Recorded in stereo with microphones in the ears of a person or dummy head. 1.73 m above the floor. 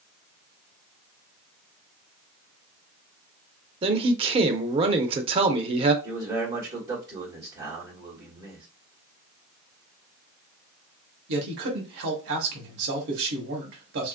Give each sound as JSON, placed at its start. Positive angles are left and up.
{"t": 3.8, "sound": "a man speaking", "side_deg": -25, "distance_m": 0.5}
{"t": 6.0, "sound": "a man speaking", "side_deg": -25, "distance_m": 1.7}
{"t": 11.3, "sound": "a man speaking", "side_deg": -65, "distance_m": 1.2}